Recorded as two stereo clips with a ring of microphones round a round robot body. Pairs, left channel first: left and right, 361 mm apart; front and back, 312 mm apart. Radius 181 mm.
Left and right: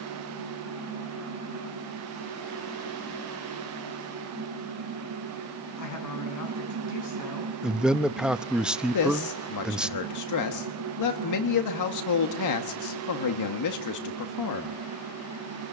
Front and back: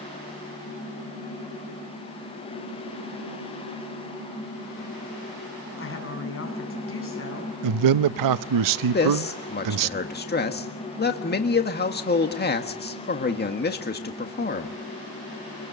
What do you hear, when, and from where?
5.8 s a woman speaking: 45° left, 9 m
7.6 s a man speaking: straight behind, 0.7 m
8.9 s a man speaking: 55° left, 1.8 m